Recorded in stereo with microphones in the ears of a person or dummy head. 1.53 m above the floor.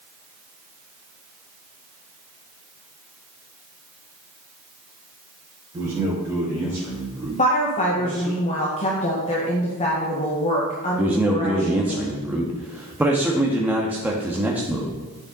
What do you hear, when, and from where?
5.7 s a man speaking: 15° right (ahead or behind), 6 m; by 8.4 s 5° right (ahead or behind), 5 m
7.4 s a woman speaking: 30° left (ahead or behind), 1.8 m
11.0 s a man speaking: 10° right (ahead or behind), 2 m